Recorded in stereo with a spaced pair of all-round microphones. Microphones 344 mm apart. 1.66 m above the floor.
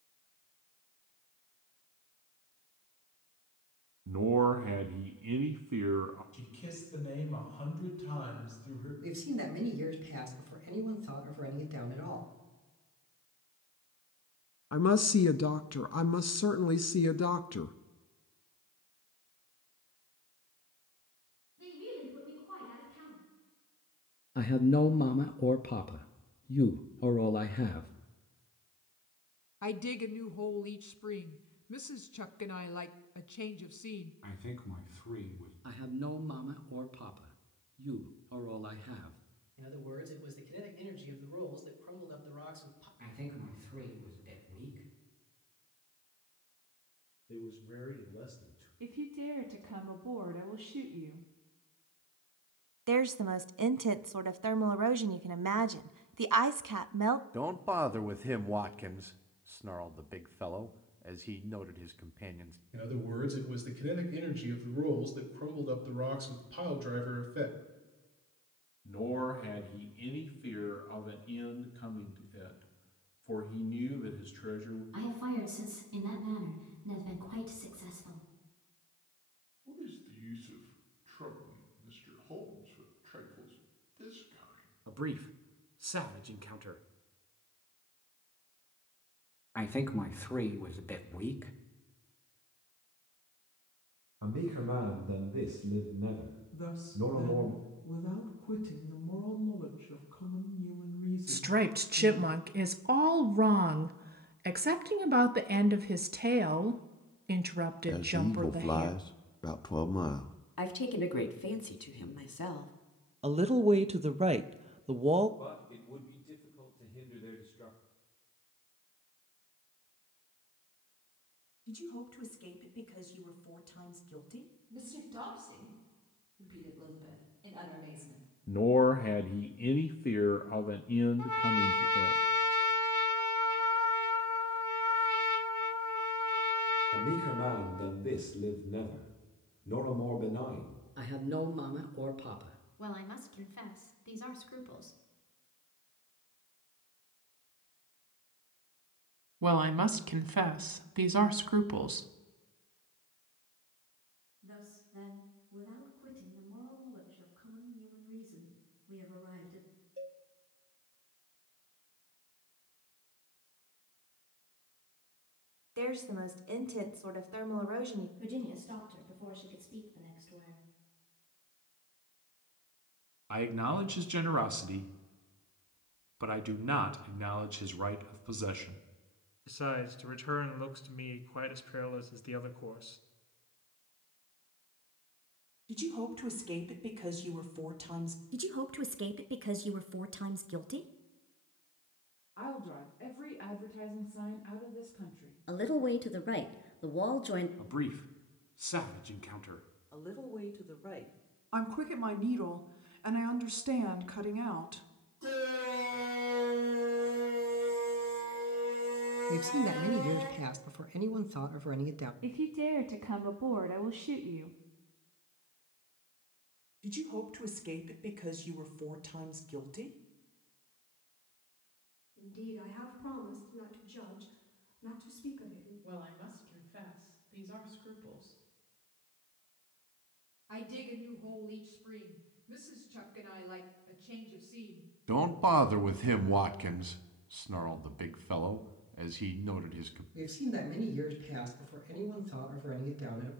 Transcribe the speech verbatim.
Nor had he any fear. She kissed the name a hundred times through her. We've seen that many years pass before anyone thought of writing it down at all. I must see a doctor. I must certainly see a doctor. They really put me quite out of counter. I have no mama or papa. You are all I have. I dig a new hole each spring. Missus Chuck and I like a change of scene. I think my three would. I have no mama or papa. You are all I have. In other words, it was the kinetic energy of the rolls that crumbled up the rocks with pop. I think my three was a bit weak. It was married in less than two. If you dare to come aboard, I will shoot you. There's the most intense sort of thermal erosion you can imagine. The ice cap melt. Don't bother with him, Watkins, snarled the big fellow, as he noted his companions. In other words, it was the kinetic energy of the rolls that crumbled up the rocks with pile-driver effect. Nor had he any fear of an end coming to it, for he knew that his treasure... I have fired since in that manner, and have been quite successful. What is the use of troubling Mister Holmes with trifles of this kind? A brief, savage encounter. I think my three was a bit weak. A meeker man than this lived never. Thus, nor a more... without quitting the moral knowledge of common human reason. Striped Chipmunk is all wrong, excepting about the end of his tail, interrupted As Jumper the flies, Hare. About twelve miles. I've taken a great fancy to him myself. A little way to the right, the wall... But it would be difficult to hinder their destruction. Did you hope to escape it because you were four times guilty? Mister Dobson? Repeated Elizabeth in utter amazement. Nor had he any fear of an end coming to it. A meeker man than this lived never, nor a more benign. I have no mama or papa. Well, I must confess, these are scruples. Well, I must confess, these are scruples. Thus, then, without quitting the moral knowledge of common human reason, we have arrived at... There's the most intense sort of thermal erosion. Virginia stopped her before she could speak the next word. I acknowledge his generosity, but I do not acknowledge his right of possession. Besides, to return looks to me quite as perilous as the other course. Did you hope to escape it because you were four times... Did you hope to escape it because you were four times guilty? I'll drive every advertising sign out of this country. A little way to the right, the wall joined... A brief, savage encounter. A little way to the right. I'm quick at my needle, and I understand cutting out. We've seen that many years pass before anyone thought of running it down. If you dare to come aboard, I will shoot you. Did you hope to escape it because you were four times guilty? Indeed, I have promised not to judge, not to speak of it. Well, I must confess, these are scruples. I dig a new hole each spring. Missus Chuck and I like a change of scene. Don't bother with him, Watkins, snarled the big fellow, as he noted his... We've seen that many years pass before anyone thought of running it down at a...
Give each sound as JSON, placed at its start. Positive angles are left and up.
{"t": 4.1, "sound": "a man speaking", "side_deg": -65, "distance_m": 0.7}
{"t": 6.3, "sound": "a man speaking", "side_deg": 20, "distance_m": 6.5}
{"t": 9.0, "sound": "a man speaking", "side_deg": -65, "distance_m": 3.0}
{"t": 14.7, "sound": "a woman speaking", "side_deg": 50, "distance_m": 0.5}
{"t": 21.6, "sound": "a woman speaking", "side_deg": -75, "distance_m": 6.0}
{"t": 24.4, "sound": "a man speaking", "side_deg": 30, "distance_m": 0.5}
{"t": 29.6, "sound": "a woman speaking", "side_deg": 60, "distance_m": 0.8}
{"t": 34.2, "sound": "a man speaking", "side_deg": 65, "distance_m": 1.5}
{"t": 35.6, "sound": "a man speaking", "side_deg": -50, "distance_m": 1.1}
{"t": 39.6, "sound": "a man speaking", "side_deg": -85, "distance_m": 3.0}
{"t": 43.0, "sound": "a man speaking", "side_deg": -30, "distance_m": 7.0}
{"t": 47.3, "sound": "a man speaking", "side_deg": 35, "distance_m": 2.5}
{"t": 48.8, "sound": "a woman speaking", "side_deg": -70, "distance_m": 1.1}
{"t": 52.9, "sound": "a woman speaking", "side_deg": -65, "distance_m": 0.5}
{"t": 57.3, "sound": "a man speaking", "side_deg": -5, "distance_m": 0.6}
{"t": 62.7, "sound": "a man speaking", "side_deg": -40, "distance_m": 3.0}
{"t": 68.8, "sound": "a man speaking", "side_deg": 35, "distance_m": 3.0}
{"t": 74.9, "sound": "a woman speaking", "side_deg": -85, "distance_m": 7.5}
{"t": 79.7, "sound": "a man speaking", "side_deg": -20, "distance_m": 5.0}
{"t": 84.9, "sound": "a man speaking", "side_deg": -50, "distance_m": 1.0}
{"t": 89.5, "sound": "a man speaking", "side_deg": 5, "distance_m": 1.3}
{"t": 94.2, "sound": "a man speaking", "side_deg": -80, "distance_m": 1.9}
{"t": 96.5, "sound": "a woman speaking", "side_deg": 75, "distance_m": 5.0}
{"t": 101.3, "sound": "a woman speaking", "side_deg": -30, "distance_m": 0.7}
{"t": 107.9, "sound": "a man speaking", "side_deg": 15, "distance_m": 0.5}
{"t": 110.6, "sound": "a woman speaking", "side_deg": 85, "distance_m": 1.2}
{"t": 113.2, "sound": "a woman speaking", "side_deg": -20, "distance_m": 0.6}
{"t": 115.4, "sound": "a man speaking", "side_deg": 15, "distance_m": 2.0}
{"t": 121.7, "sound": "a woman speaking", "side_deg": 45, "distance_m": 3.0}
{"t": 124.7, "sound": "a woman speaking", "side_deg": -15, "distance_m": 8.0}
{"t": 128.5, "sound": "a man speaking", "side_deg": 25, "distance_m": 0.5}
{"t": 131.2, "sound": "a trumpet", "side_deg": 60, "distance_m": 0.7}
{"t": 136.9, "sound": "a man speaking", "side_deg": 30, "distance_m": 3.0}
{"t": 141.0, "sound": "a man speaking", "side_deg": -35, "distance_m": 1.5}
{"t": 142.8, "sound": "a woman speaking", "side_deg": 55, "distance_m": 1.8}
{"t": 149.4, "sound": "a woman speaking", "side_deg": -80, "distance_m": 0.7}
{"t": 154.4, "sound": "a woman speaking", "side_deg": -90, "distance_m": 5.5}
{"t": 160.0, "sound": "a cowbell", "side_deg": -40, "distance_m": 2.5}
{"t": 165.8, "sound": "a woman speaking", "side_deg": -55, "distance_m": 1.5}
{"t": 168.2, "sound": "a woman speaking", "side_deg": -25, "distance_m": 4.0}
{"t": 173.3, "sound": "a man speaking", "side_deg": -60, "distance_m": 1.0}
{"t": 179.5, "sound": "a man speaking", "side_deg": 50, "distance_m": 0.9}
{"t": 185.7, "sound": "a woman speaking", "side_deg": -15, "distance_m": 2.0}
{"t": 188.3, "sound": "a woman speaking", "side_deg": -35, "distance_m": 0.7}
{"t": 192.4, "sound": "a woman speaking", "side_deg": 35, "distance_m": 1.5}
{"t": 195.5, "sound": "a woman speaking", "side_deg": 35, "distance_m": 0.9}
{"t": 197.6, "sound": "a man speaking", "side_deg": 55, "distance_m": 1.1}
{"t": 199.9, "sound": "a woman speaking", "side_deg": 5, "distance_m": 1.6}
{"t": 201.5, "sound": "a woman speaking", "side_deg": -55, "distance_m": 1.0}
{"t": 205.2, "sound": "a shout", "side_deg": -55, "distance_m": 6.0}
{"t": 209.3, "sound": "a man speaking", "side_deg": -55, "distance_m": 0.8}
{"t": 212.2, "sound": "a woman speaking", "side_deg": -65, "distance_m": 0.7}
{"t": 216.8, "sound": "a woman speaking", "side_deg": -25, "distance_m": 1.6}
{"t": 222.2, "sound": "a woman speaking", "side_deg": 50, "distance_m": 3.5}
{"t": 225.8, "sound": "a woman speaking", "side_deg": -35, "distance_m": 3.0}
{"t": 230.5, "sound": "a woman speaking", "side_deg": -65, "distance_m": 3.0}
{"t": 235.1, "sound": "a man speaking", "side_deg": -75, "distance_m": 0.8}
{"t": 240.1, "sound": "a man speaking", "side_deg": -40, "distance_m": 3.0}